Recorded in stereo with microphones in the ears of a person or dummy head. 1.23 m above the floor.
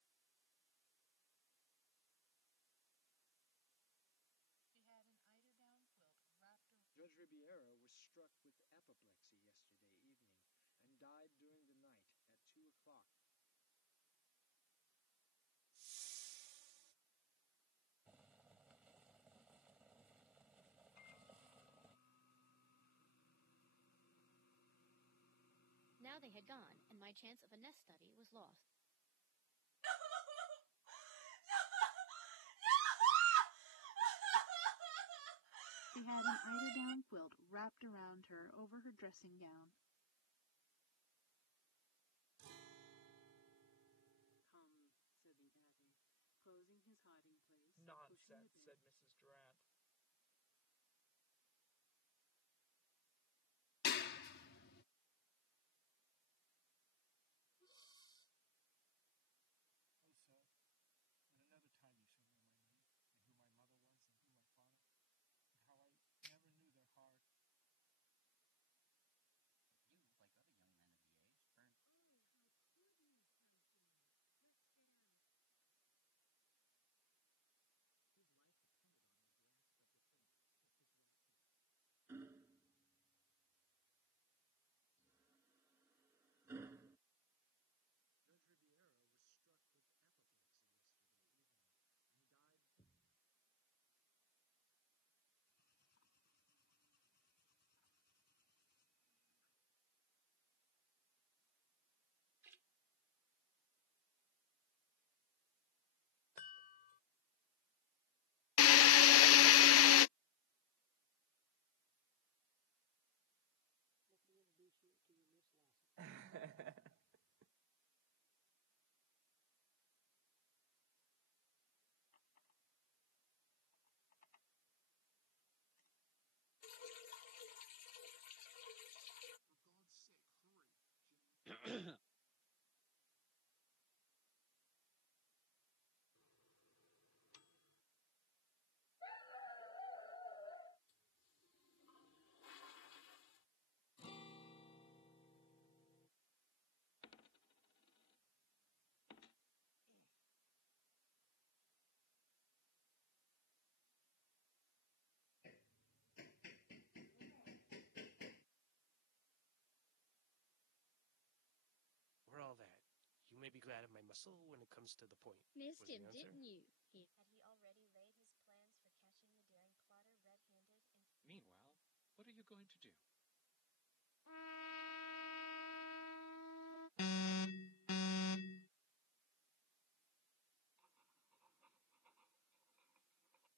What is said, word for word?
She had an eiderdown quilt wrapped around. Judge Ribeiro was struck with apoplexy yesterday evening and died during the night at two o'clock. Now they had gone, and my chance of a nest study was lost. She had an eiderdown quilt wrapped around her over her dressing gown. Come, said the Abbe, closing his hiding place. Nonsense, said Missus Durant. Also, at another time you showed me my name, and who my mother was, and who my father, and how I never knew their heart. You, like other young men of the age, turned... Oh, how could you, something? Just sit down. His life depended on the grasp of the thing, the situation. Judge Ribeiro was struck with apoplexy yesterday evening and died. Let me introduce you to Miss Lawson. We're all that. You may be glad of my muscle when it comes to the point. Missed him, didn't you? He Had he already laid his plans for catching the daring plotter red-handed? And meanwhile, what are you going to do?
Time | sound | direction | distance
4.7 | a woman speaking | 85° right | ?
7.0 | a man speaking | 55° left (ahead or behind) | ?
15.8 | a whoosh | 60° right (ahead or behind) | ?
18.1 | boiling | 5° right (ahead or behind) | ?
21.0 | a microwave | 50° left (ahead or behind) | ?
26.0 | a woman speaking | 10° right (ahead or behind) | ?
29.8 | a scream | 65° right (ahead or behind) | ?
36.0 | a woman speaking | 80° left | ?
42.4 | a guitar | 80° right | ?
44.4 | a woman speaking | 60° left (ahead or behind) | ?
47.8 | a woman speaking | 10° left (ahead or behind) | ?
53.8 | a clap | 60° left (ahead or behind) | ?
57.6 | breathing | 20° left (ahead or behind) | ?
60.0 | a man speaking | 50° right (ahead or behind) | ?
66.2 | a finger snap | 5° left (ahead or behind) | ?
69.7 | a man speaking | 65° right (ahead or behind) | ?
71.8 | a woman speaking | 85° left | ?
78.2 | a man speaking | 85° left | ?
82.1 | hammering | 15° right (ahead or behind) | ?
88.2 | a man speaking | 70° right (ahead or behind) | ?
92.8 | a thud | 20° left (ahead or behind) | ?
95.5 | cutlery clinking | 50° left (ahead or behind) | ?
102.4 | a splash | 10° right (ahead or behind) | ?
106.4 | a chime | 45° left (ahead or behind) | ?
108.6 | a drill | 75° left (ahead or behind) | ?
114.1 | a man speaking | 20° right (ahead or behind) | ?
116.0 | laughter | 60° right (ahead or behind) | ?
122.1 | a running tap | 40° left (ahead or behind) | ?
126.6 | dripping | 45° left (ahead or behind) | ?
129.5 | a woman speaking | 85° right | ?
131.5 | a cough | 5° right (ahead or behind) | ?
136.2 | a microwave | 85° left | ?
139.0 | a dog barking | 25° left (ahead or behind) | ?
140.9 | a toilet flushing | 55° left (ahead or behind) | ?
144.0 | a guitar | 30° left (ahead or behind) | ?
147.0 | a dropped coin | 25° left (ahead or behind) | ?
149.9 | a gasp | 80° left | ?
155.4 | hammering | 50° left (ahead or behind) | ?
162.3 | a man speaking | 65° right (ahead or behind) | ?
165.6 | a woman speaking | 45° left (ahead or behind) | ?
167.2 | a woman speaking | 80° right | ?
171.2 | a man speaking | 5° left (ahead or behind) | ?
174.3 | a trumpet | 80° left | ?
177.0 | an alarm | 85° left | ?
180.8 | writing | 5° right (ahead or behind) | ?